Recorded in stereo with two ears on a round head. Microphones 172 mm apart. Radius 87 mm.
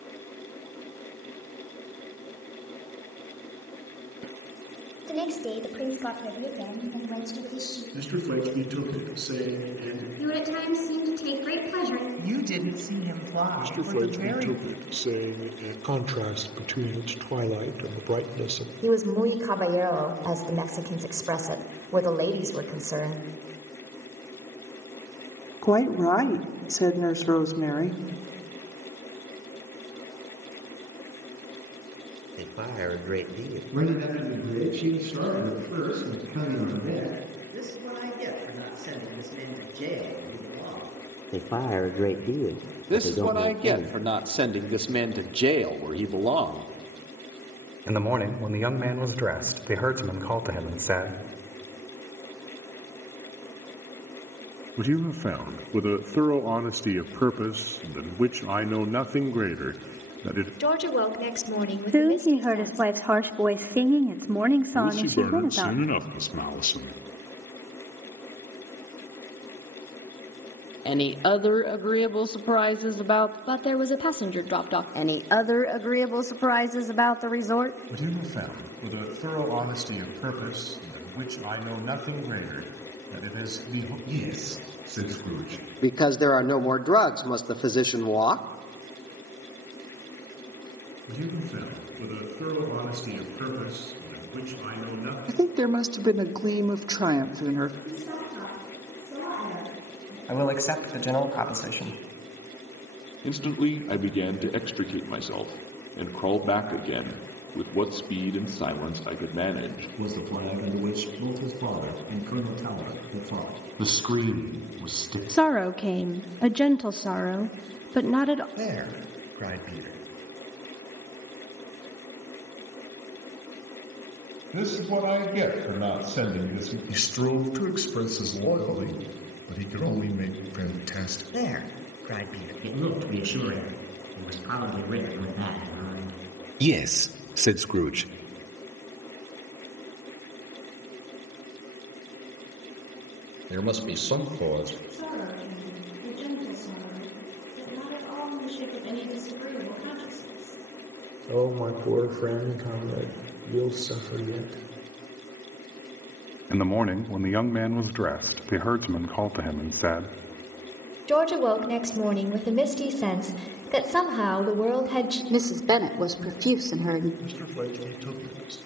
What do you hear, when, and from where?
5.1 s a woman speaking: 5° right (ahead or behind), 3 m; by 7.8 s 25° left (ahead or behind), 5.5 m
7.9 s a man speaking: 65° right (ahead or behind), 8 m
10.2 s a woman speaking: 65° left (ahead or behind), 7 m
12.2 s a woman speaking: 55° right (ahead or behind), 3 m
13.6 s a man speaking: 40° right (ahead or behind), 1.8 m
15.8 s a man speaking: 35° right (ahead or behind), 1.6 m
18.8 s a woman speaking: 15° right (ahead or behind), 2.5 m
25.6 s a woman speaking: 20° left (ahead or behind), 1.5 m
32.4 s a man speaking: 60° right (ahead or behind), 2 m
33.7 s a man speaking: 65° right (ahead or behind), 6.5 m
37.5 s a man speaking: 40° right (ahead or behind), 7 m
41.3 s a man speaking: 20° left (ahead or behind), 1.1 m
42.9 s a man speaking: 30° right (ahead or behind), 1.2 m
47.9 s a man speaking: 15° right (ahead or behind), 1.8 m
54.8 s a man speaking: 15° right (ahead or behind), 0.6 m
60.6 s a woman speaking: 65° left (ahead or behind), 1.7 m
61.9 s a woman speaking: 10° right (ahead or behind), 1.0 m
64.7 s a man speaking: 45° left (ahead or behind), 0.9 m
70.8 s a woman speaking: 30° left (ahead or behind), 0.7 m
73.5 s a woman speaking: 30° left (ahead or behind), 0.8 m
75.0 s a woman speaking: 15° left (ahead or behind), 0.6 m
77.9 s a man speaking: 20° right (ahead or behind), 3 m
84.1 s a man speaking: 65° right (ahead or behind), 6 m
85.8 s a man speaking: 25° left (ahead or behind), 1.0 m
91.1 s a man speaking: 55° right (ahead or behind), 6.5 m
95.3 s a woman speaking: 20° right (ahead or behind), 1.3 m
97.8 s a woman speaking: 15° right (ahead or behind), 7.5 m
100.3 s a man speaking: 15° left (ahead or behind), 3 m
103.2 s a man speaking: 30° left (ahead or behind), 1.3 m
110.0 s a man speaking: 55° right (ahead or behind), 5 m
113.8 s a man speaking: 30° right (ahead or behind), 4 m
115.3 s a woman speaking: 5° left (ahead or behind), 0.7 m
118.6 s a man speaking: 45° right (ahead or behind), 3 m
124.5 s a man speaking: 45° right (ahead or behind), 3 m
126.9 s a man speaking: 60° left (ahead or behind), 3 m
131.3 s a man speaking: 55° left (ahead or behind), 2.5 m
132.6 s a man speaking: 80° right, 5 m
136.6 s a man speaking: 40° right (ahead or behind), 0.9 m
143.5 s a man speaking: 65° right (ahead or behind), 1.7 m
144.9 s a woman speaking: 35° left (ahead or behind), 7.5 m
151.3 s a man speaking: 25° right (ahead or behind), 2.0 m
156.5 s a man speaking: 10° left (ahead or behind), 0.9 m
161.1 s a woman speaking: centre (ahead or behind), 2 m
165.3 s a woman speaking: 20° right (ahead or behind), 1.5 m
167.2 s a man speaking: 5° left (ahead or behind), 3.5 m